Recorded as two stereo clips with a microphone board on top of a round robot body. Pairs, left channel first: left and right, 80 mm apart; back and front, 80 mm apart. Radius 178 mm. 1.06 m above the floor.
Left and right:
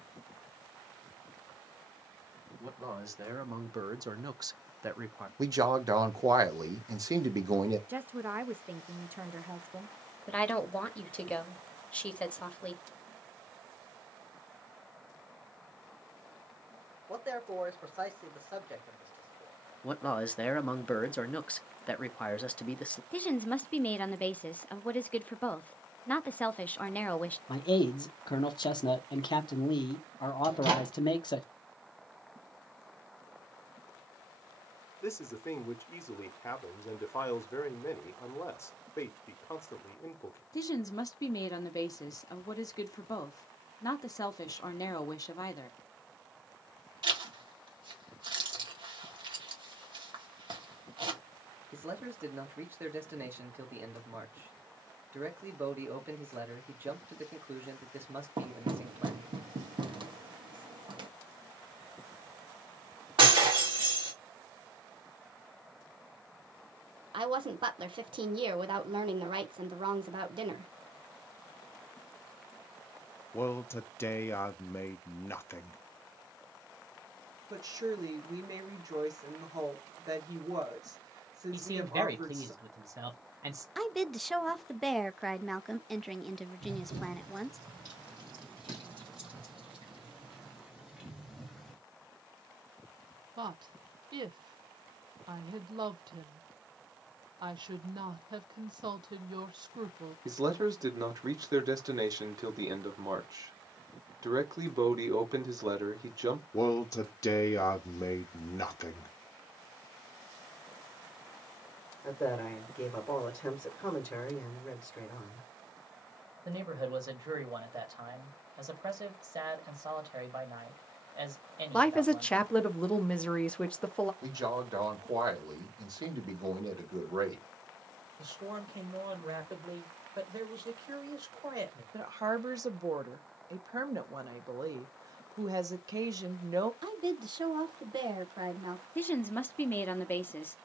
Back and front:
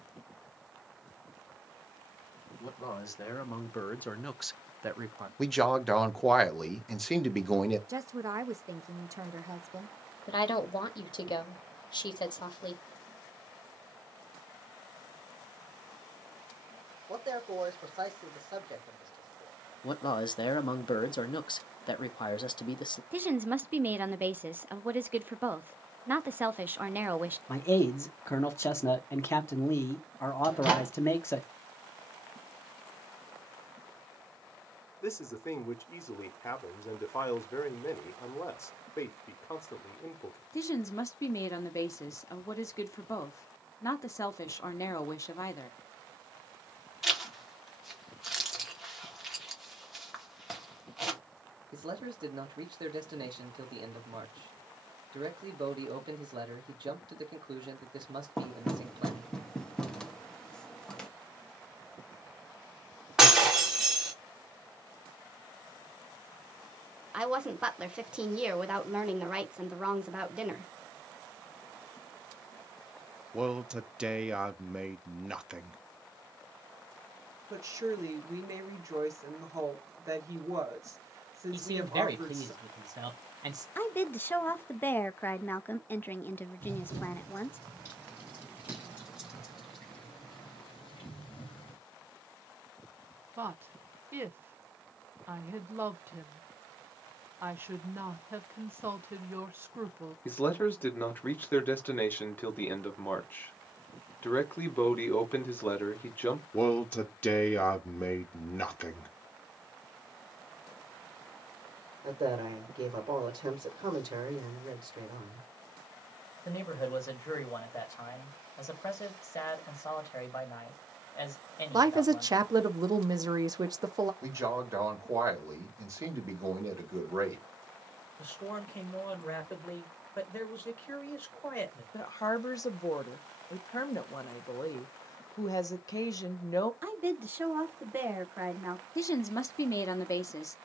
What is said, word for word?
What law is there among birds or nooks that require... We jogged on quietly and seemed to be going at... Just what I was thinking, returned her husband. But I don't want you to go, she said softly. What therefore is precisely the subject of this discourse? What law is there among birds or nooks that requires us to be the... Decisions must be made on the basis of what is good for both, not the selfish or narrow wish. My aides, Colonel Chestnut and Captain Lee, are authorized to make such... This is a thing which easily happens and defiles very many unless faith be constantly inculcated. Decisions must be made on the basis of what is good for both, not the selfish or narrow wish of either. His letters did not reach their destination till the end of March. Directly Bodie opened his letter, he jumped to the conclusion that this must be a missing planet. I wasn't butler fifteen year without learning the rights and the wrongs about dinner. Well, today I've made nothing. But surely we may rejoice in the hope that he was, since he seemed very pleased some... with himself. And I bid to show off the bear, cried Malcolm, entering into Virginia's plan at once. But if I had loved him, I should not have consulted your scruples. His letters did not reach their destination till the end of March. Directly Bodie opened his letter, he jumped... Well, today I've made nothing. At that I gave up all attempts at commentary and read straight on. The neighborhood was a dreary one at that time, as oppressive, sad, and solitary by night as any... Life is a London. Chaplet of little miseries which the philo... We jogged on quietly and seemed to be going at a good rate. The storm came on rapidly, but there was a curious quietness. It harbors a boarder, a permanent one, I believe, who has occasioned no... I bid to show off the bear, cried Malcolm. Decisions must be made on the basis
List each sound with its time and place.
2.6 s a man speaking: 140° right, 1.5 m; by 5.3 s 15° right, 0.7 m
5.4 s a man speaking: 95° right, 0.9 m
7.9 s a woman speaking: 30° right, 0.6 m
10.3 s a woman speaking: 165° left, 1.0 m
17.1 s a man speaking: 25° right, 1.4 m
19.8 s a man speaking: 165° left, 0.7 m
23.1 s a woman speaking: 40° left, 0.7 m
27.5 s a man speaking: 120° left, 0.5 m
30.4 s a microwave: 75° right, 1.0 m
35.0 s a man speaking: 135° left, 1.1 m
40.5 s a woman speaking: 130° left, 0.7 m
47.0 s a zipper: 90° right, 1.6 m
51.7 s a man speaking: 30° right, 1.1 m
58.4 s knocking: 100° right, 1.2 m
63.2 s breaking glass: 85° right, 1.5 m
67.1 s a woman speaking: 80° right, 0.7 m
73.3 s a man speaking: 70° left, 0.6 m
77.5 s a woman speaking: 50° right, 1.5 m
81.5 s a man speaking: 40° right, 1.1 m
83.8 s a woman speaking: 175° left, 0.7 m
86.6 s running footsteps: 50° right, 2 m; by 91.8 s 175° left, 1.4 m
93.4 s a woman speaking: 65° right, 0.6 m
100.2 s a man speaking: 120° right, 1.3 m
106.5 s a man speaking: 120° left, 0.9 m
112.0 s a man speaking: 15° left, 1.3 m
116.5 s a man speaking: 130° right, 1.6 m
121.7 s a woman speaking: 15° left, 0.7 m
124.2 s a man speaking: 55° right, 1.8 m
128.2 s a man speaking: 120° right, 1.9 m
131.9 s a woman speaking: 135° right, 0.6 m
136.8 s a woman speaking: 65° right, 0.9 m
138.9 s a woman speaking: 145° left, 0.9 m